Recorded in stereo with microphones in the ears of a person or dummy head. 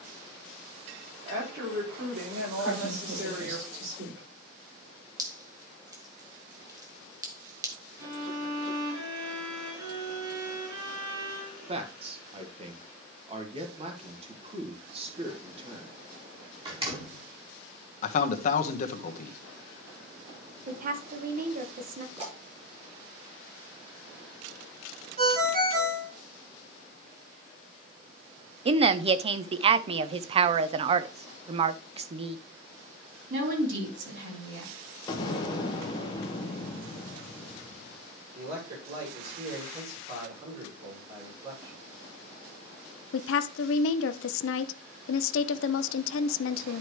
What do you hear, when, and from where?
1.2 s a woman speaking: 55° right (ahead or behind), 5 m
2.6 s a woman speaking: 60° right (ahead or behind), 6 m
5.2 s dripping: 20° right (ahead or behind), 0.9 m
8.0 s a violin: 25° right (ahead or behind), 3.5 m
11.7 s a man speaking: 40° right (ahead or behind), 1.7 m
16.6 s a door slam: 25° right (ahead or behind), 2 m
18.0 s a man speaking: 45° left (ahead or behind), 1.2 m
20.7 s a woman speaking: 45° right (ahead or behind), 1.3 m
22.2 s a pop: 35° right (ahead or behind), 5 m
25.2 s a ringtone: 45° right (ahead or behind), 3.5 m
28.6 s a woman speaking: 35° right (ahead or behind), 0.5 m
33.3 s a woman speaking: 80° right, 4 m
35.1 s an explosion: 25° left (ahead or behind), 1.6 m
38.4 s a man speaking: 50° right (ahead or behind), 6 m
43.1 s a woman speaking: 85° left, 0.6 m